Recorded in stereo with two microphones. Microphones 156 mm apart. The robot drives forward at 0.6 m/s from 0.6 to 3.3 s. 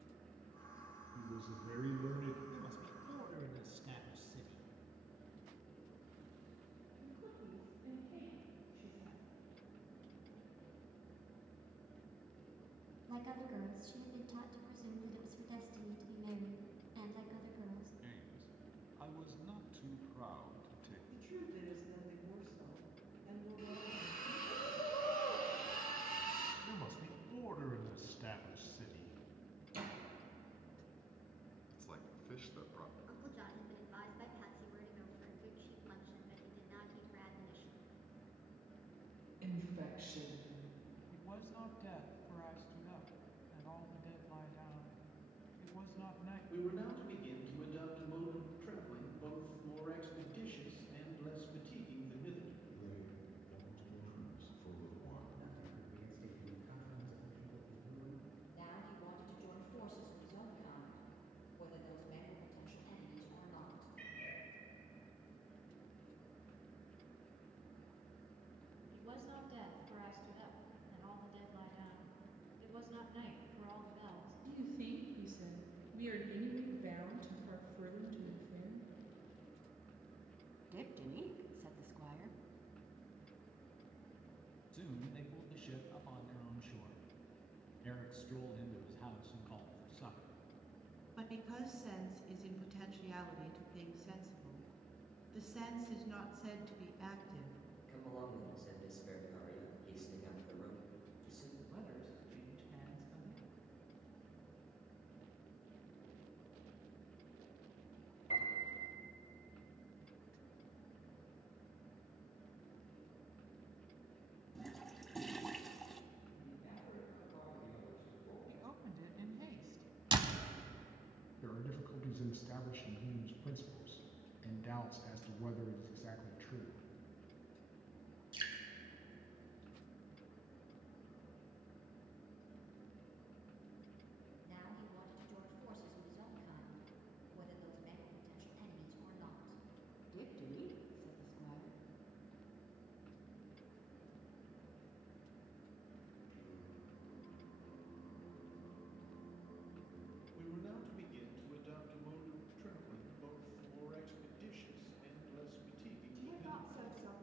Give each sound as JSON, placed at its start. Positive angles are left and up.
{"t": 1.1, "sound": "a man speaking", "side_deg": -35, "distance_m": 1.6}
{"t": 2.5, "sound": "a man speaking", "side_deg": -45, "distance_m": 1.4}
{"t": 7.0, "sound": "a woman speaking", "side_deg": -40, "distance_m": 3.5}
{"t": 13.1, "sound": "a woman speaking", "side_deg": -30, "distance_m": 1.9}
{"t": 18.0, "sound": "a man speaking", "side_deg": -10, "distance_m": 1.0}
{"t": 21.1, "sound": "a woman speaking", "side_deg": -65, "distance_m": 4.5}
{"t": 23.6, "sound": "a splash", "side_deg": 70, "distance_m": 2.5}
{"t": 26.6, "sound": "a man speaking", "side_deg": 15, "distance_m": 1.1}
{"t": 29.7, "sound": "a door slam", "side_deg": -70, "distance_m": 3.5}
{"t": 31.7, "sound": "a man speaking", "side_deg": 10, "distance_m": 1.4}
{"t": 33.1, "sound": "a woman speaking", "side_deg": -10, "distance_m": 2.0}
{"t": 39.4, "sound": "a woman speaking", "side_deg": -75, "distance_m": 4.5}
{"t": 41.1, "sound": "a woman speaking", "side_deg": 15, "distance_m": 1.4}
{"t": 46.5, "sound": "a man speaking", "side_deg": 10, "distance_m": 5.5}
{"t": 52.7, "sound": "a man speaking", "side_deg": 65, "distance_m": 6.0}
{"t": 55.3, "sound": "a man speaking", "side_deg": -70, "distance_m": 6.0}
{"t": 58.5, "sound": "a woman speaking", "side_deg": 75, "distance_m": 5.5}
{"t": 64.0, "sound": "a cat meowing", "side_deg": 10, "distance_m": 6.0}
{"t": 68.9, "sound": "a woman speaking", "side_deg": -40, "distance_m": 2.0}
{"t": 74.5, "sound": "a woman speaking", "side_deg": -65, "distance_m": 3.0}
{"t": 80.7, "sound": "a woman speaking", "side_deg": -15, "distance_m": 1.1}
{"t": 84.7, "sound": "a man speaking", "side_deg": 10, "distance_m": 1.0}
{"t": 91.2, "sound": "a woman speaking", "side_deg": -5, "distance_m": 2.0}
{"t": 97.9, "sound": "a man speaking", "side_deg": 5, "distance_m": 6.0}
{"t": 101.6, "sound": "a man speaking", "side_deg": -5, "distance_m": 2.0}
{"t": 108.3, "sound": "a piano", "side_deg": 45, "distance_m": 4.5}
{"t": 114.5, "sound": "a toilet flushing", "side_deg": 0, "distance_m": 0.8}
{"t": 116.3, "sound": "a man speaking", "side_deg": 55, "distance_m": 4.0}
{"t": 118.5, "sound": "a woman speaking", "side_deg": -25, "distance_m": 1.0}
{"t": 120.1, "sound": "a door slam", "side_deg": -30, "distance_m": 0.9}
{"t": 121.4, "sound": "a man speaking", "side_deg": 15, "distance_m": 1.1}
{"t": 128.3, "sound": "dripping", "side_deg": -35, "distance_m": 1.9}
{"t": 134.4, "sound": "a woman speaking", "side_deg": -65, "distance_m": 2.5}
{"t": 140.1, "sound": "a woman speaking", "side_deg": 30, "distance_m": 1.6}
{"t": 146.3, "sound": "singing", "side_deg": 30, "distance_m": 6.0}
{"t": 150.4, "sound": "a man speaking", "side_deg": 0, "distance_m": 3.5}
{"t": 156.2, "sound": "a woman speaking", "side_deg": -40, "distance_m": 2.5}